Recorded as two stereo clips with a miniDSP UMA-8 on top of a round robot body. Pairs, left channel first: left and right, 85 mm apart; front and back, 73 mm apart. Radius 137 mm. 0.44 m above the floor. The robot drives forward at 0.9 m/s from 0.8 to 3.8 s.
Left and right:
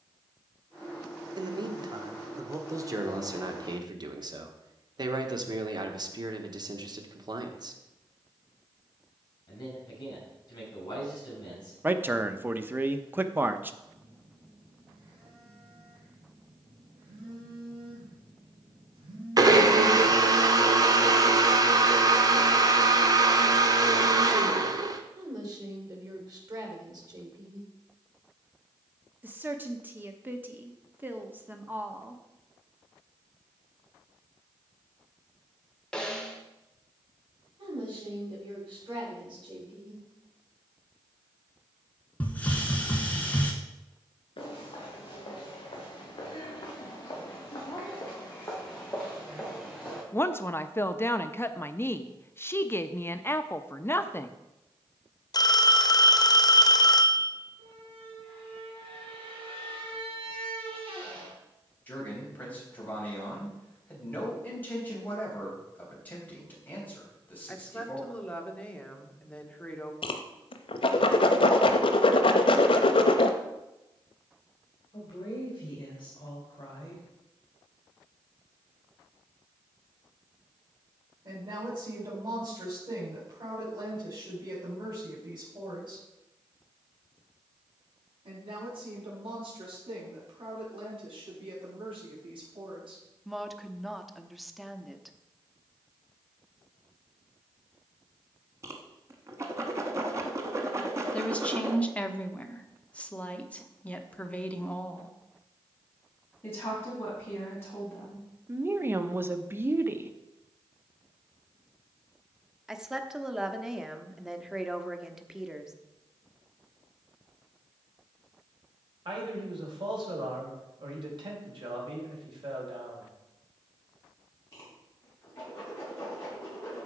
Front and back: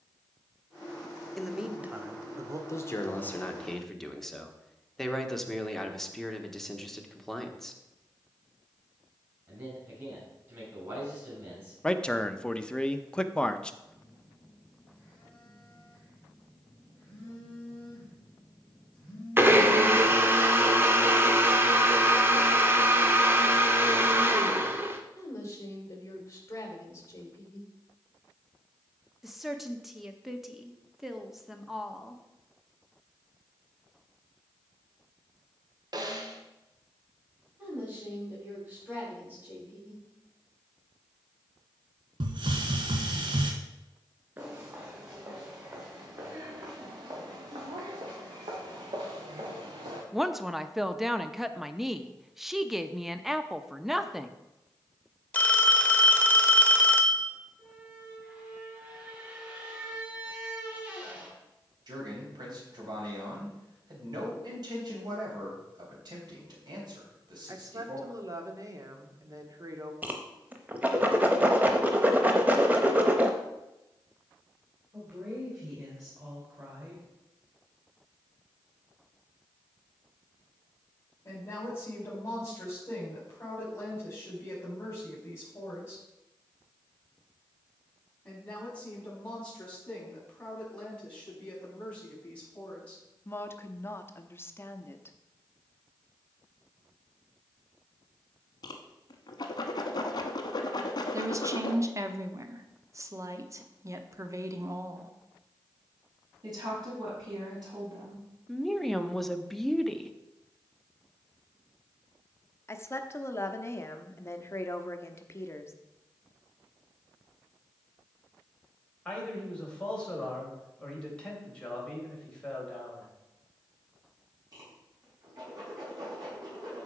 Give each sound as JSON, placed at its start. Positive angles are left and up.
{"t": 1.4, "sound": "a man speaking", "azimuth_deg": -85, "distance_m": 1.1}
{"t": 2.7, "sound": "a man speaking", "azimuth_deg": -45, "distance_m": 1.8}
{"t": 9.5, "sound": "a man speaking", "azimuth_deg": 130, "distance_m": 6.0}
{"t": 11.8, "sound": "a man speaking", "azimuth_deg": -60, "distance_m": 0.8}
{"t": 13.8, "sound": "a phone buzzing", "azimuth_deg": -75, "distance_m": 4.5}
{"t": 19.4, "sound": "a blender", "azimuth_deg": -125, "distance_m": 1.2}
{"t": 25.1, "sound": "a woman speaking", "azimuth_deg": -50, "distance_m": 3.0}
{"t": 29.2, "sound": "a woman speaking", "azimuth_deg": -95, "distance_m": 1.3}
{"t": 35.9, "sound": "a snare drum", "azimuth_deg": 170, "distance_m": 1.7}
{"t": 37.6, "sound": "a woman speaking", "azimuth_deg": -110, "distance_m": 4.0}
{"t": 42.2, "sound": "a hiss", "azimuth_deg": 165, "distance_m": 0.9}
{"t": 44.4, "sound": "footsteps", "azimuth_deg": 115, "distance_m": 4.0}
{"t": 50.1, "sound": "a woman speaking", "azimuth_deg": 100, "distance_m": 0.7}
{"t": 55.3, "sound": "a phone ringing", "azimuth_deg": 65, "distance_m": 1.1}
{"t": 57.6, "sound": "a squeak", "azimuth_deg": -105, "distance_m": 3.5}
{"t": 61.9, "sound": "a man speaking", "azimuth_deg": 160, "distance_m": 4.0}
{"t": 67.5, "sound": "a woman speaking", "azimuth_deg": 165, "distance_m": 1.5}
{"t": 70.0, "sound": "a whoosh", "azimuth_deg": 110, "distance_m": 0.7}
{"t": 74.9, "sound": "a woman speaking", "azimuth_deg": 125, "distance_m": 3.5}
{"t": 81.2, "sound": "a woman speaking", "azimuth_deg": -55, "distance_m": 4.0}
{"t": 88.2, "sound": "a woman speaking", "azimuth_deg": -70, "distance_m": 5.5}
{"t": 93.2, "sound": "a woman speaking", "azimuth_deg": 0, "distance_m": 1.0}
{"t": 98.6, "sound": "a whoosh", "azimuth_deg": -30, "distance_m": 0.9}
{"t": 101.1, "sound": "a woman speaking", "azimuth_deg": 160, "distance_m": 1.2}
{"t": 106.4, "sound": "a woman speaking", "azimuth_deg": 155, "distance_m": 6.0}
{"t": 108.5, "sound": "a woman speaking", "azimuth_deg": -80, "distance_m": 1.0}
{"t": 112.7, "sound": "a woman speaking", "azimuth_deg": -10, "distance_m": 1.2}
{"t": 119.0, "sound": "a man speaking", "azimuth_deg": -75, "distance_m": 3.5}
{"t": 124.5, "sound": "a whoosh", "azimuth_deg": 150, "distance_m": 5.0}